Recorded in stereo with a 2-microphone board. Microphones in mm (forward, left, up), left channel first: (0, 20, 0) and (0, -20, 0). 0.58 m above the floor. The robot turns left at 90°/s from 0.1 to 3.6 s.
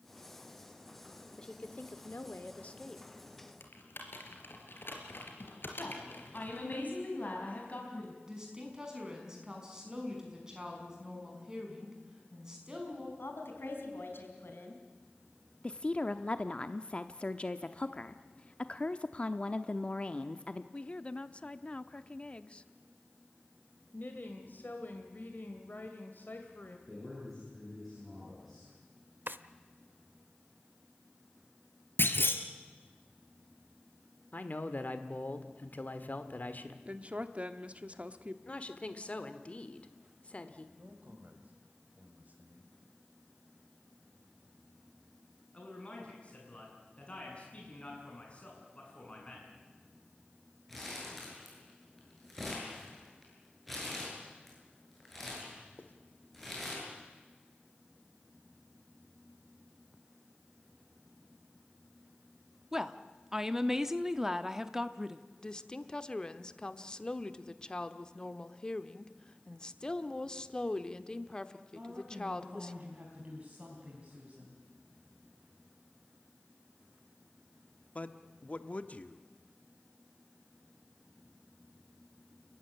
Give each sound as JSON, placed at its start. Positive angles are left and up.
{"t": 1.4, "sound": "a woman speaking", "azimuth_deg": 160, "distance_m": 1.5}
{"t": 3.6, "sound": "typing on a keyboard", "side_deg": 70, "distance_m": 3.0}
{"t": 5.8, "sound": "a woman speaking", "side_deg": 45, "distance_m": 4.5}
{"t": 8.3, "sound": "a woman speaking", "side_deg": -15, "distance_m": 6.0}
{"t": 13.2, "sound": "a woman speaking", "side_deg": 75, "distance_m": 4.5}
{"t": 15.6, "sound": "a woman speaking", "side_deg": 30, "distance_m": 0.8}
{"t": 20.7, "sound": "a woman speaking", "side_deg": 30, "distance_m": 0.8}
{"t": 23.9, "sound": "a woman speaking", "side_deg": 55, "distance_m": 2.0}
{"t": 26.9, "sound": "a man speaking", "side_deg": 0, "distance_m": 9.0}
{"t": 29.3, "sound": "a drawer", "side_deg": -65, "distance_m": 0.8}
{"t": 32.0, "sound": "a clunk", "side_deg": 75, "distance_m": 1.8}
{"t": 34.3, "sound": "a man speaking", "side_deg": 50, "distance_m": 1.8}
{"t": 36.9, "sound": "a woman speaking", "side_deg": -40, "distance_m": 1.2}
{"t": 38.5, "sound": "a woman speaking", "side_deg": 35, "distance_m": 1.5}
{"t": 40.8, "sound": "a man speaking", "side_deg": -45, "distance_m": 3.5}
{"t": 45.5, "sound": "a man speaking", "side_deg": 35, "distance_m": 7.5}
{"t": 50.7, "sound": "crumpling", "side_deg": 5, "distance_m": 8.5}
{"t": 55.8, "sound": "writing", "side_deg": 60, "distance_m": 2.0}
{"t": 62.7, "sound": "a woman speaking", "side_deg": -15, "distance_m": 0.9}
{"t": 65.4, "sound": "a woman speaking", "side_deg": 20, "distance_m": 1.1}
{"t": 71.7, "sound": "a woman speaking", "side_deg": -30, "distance_m": 3.5}
{"t": 78.0, "sound": "a man speaking", "side_deg": 35, "distance_m": 1.1}